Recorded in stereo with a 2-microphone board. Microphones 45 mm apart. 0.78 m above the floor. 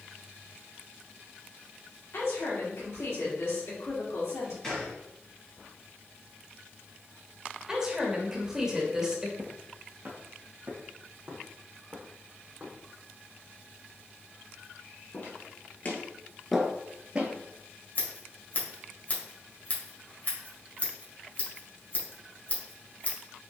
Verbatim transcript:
As Herman completed this equivocal sentence, as Herman completed this e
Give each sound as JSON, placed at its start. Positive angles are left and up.
{"t": 2.1, "sound": "a woman speaking", "side_deg": 70, "distance_m": 1.8}
{"t": 4.6, "sound": "a gunshot", "side_deg": 5, "distance_m": 1.3}
{"t": 7.7, "sound": "a woman speaking", "side_deg": -15, "distance_m": 1.0}
{"t": 9.4, "sound": "footsteps", "side_deg": -30, "distance_m": 0.9}
{"t": 15.1, "sound": "footsteps", "side_deg": 45, "distance_m": 1.5}
{"t": 17.9, "sound": "scissors", "side_deg": 40, "distance_m": 1.6}